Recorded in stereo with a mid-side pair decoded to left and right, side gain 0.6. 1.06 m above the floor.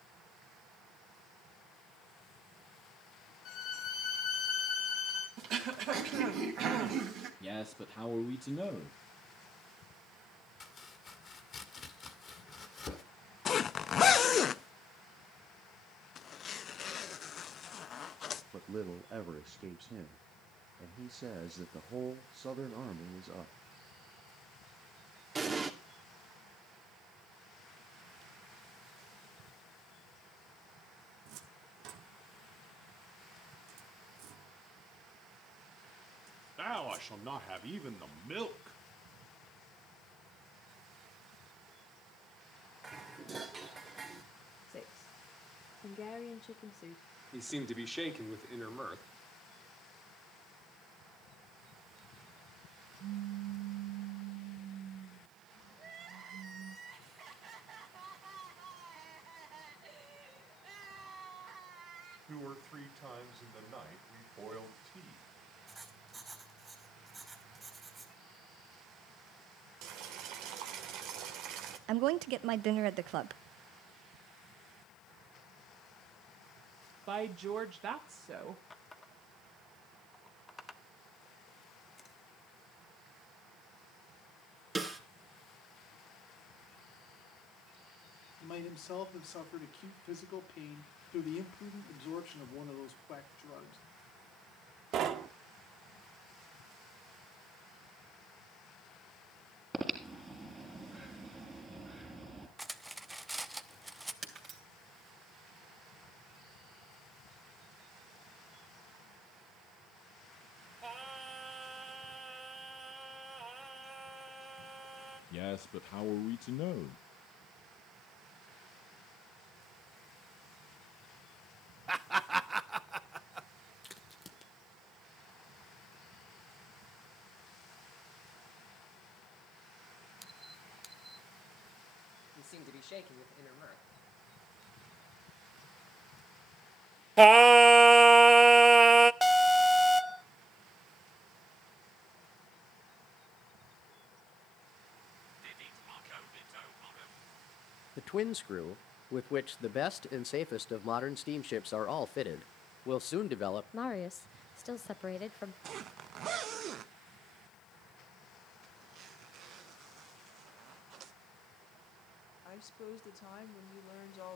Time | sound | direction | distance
3.5 | a violin | 65° left | 2.5 m
5.4 | throat clearing | 60° right | 3 m
7.4 | a man speaking | straight ahead | 1.6 m
10.6 | chopping | 35° left | 2 m
13.4 | a zipper | 40° left | 0.6 m
18.5 | a man speaking | 35° right | 1.0 m
25.4 | an explosion | 25° right | 2 m
31.2 | a cupboard door | 65° right | 1.4 m
36.6 | a man speaking | 25° right | 1.7 m
42.8 | dishes clattering | 25° right | 2.5 m
44.7 | a woman speaking | 35° left | 1.4 m
47.3 | a man speaking | 5° right | 2.5 m
53.0 | a pop | 55° right | 3 m
55.8 | crying | 50° right | 3 m
62.3 | a man speaking | 40° right | 3.5 m
65.7 | writing | 20° right | 4 m
69.8 | boiling | 70° right | 2.0 m
71.9 | a woman speaking | 70° right | 0.6 m
77.1 | a woman speaking | 50° right | 1.0 m
78.7 | a running tap | 15° left | 1.3 m
84.8 | a snare drum | 20° right | 3 m
88.4 | a man speaking | 65° left | 2.5 m
94.9 | knocking | 55° right | 1.6 m
99.7 | breathing | 15° right | 4 m
102.6 | cutlery clinking | 10° right | 1.0 m
104.2 | breaking glass | 40° right | 3 m
110.8 | singing | 20° right | 4 m
115.3 | a man speaking | 70° left | 0.6 m
121.9 | laughter | 20° right | 0.9 m
123.8 | a crack | 15° left | 1.7 m
130.2 | a squeak | 10° right | 1.1 m
132.3 | a man speaking | 65° left | 1.9 m
137.2 | singing | 20° right | 0.5 m
139.2 | an alarm | straight ahead | 0.6 m
145.4 | whispering | 50° right | 0.8 m
148.0 | a man speaking | 50° left | 0.6 m
153.7 | a woman speaking | 30° left | 0.7 m
155.6 | a zipper | 50° right | 0.6 m
162.4 | a woman speaking | 65° left | 1.4 m